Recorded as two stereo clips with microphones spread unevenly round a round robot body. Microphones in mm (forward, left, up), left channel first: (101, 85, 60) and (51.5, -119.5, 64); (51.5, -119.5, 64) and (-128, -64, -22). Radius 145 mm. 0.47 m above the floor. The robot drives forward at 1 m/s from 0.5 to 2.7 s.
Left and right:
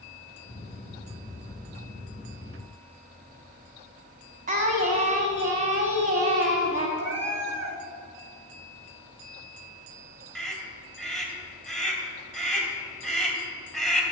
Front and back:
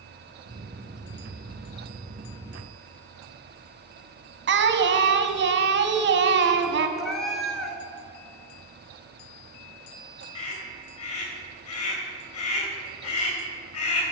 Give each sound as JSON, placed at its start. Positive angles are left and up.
{"t": 4.5, "sound": "singing", "azimuth_deg": -165, "distance_m": 1.0}
{"t": 7.0, "sound": "a cat meowing", "azimuth_deg": -105, "distance_m": 1.3}
{"t": 10.3, "sound": "a scream", "azimuth_deg": -10, "distance_m": 3.5}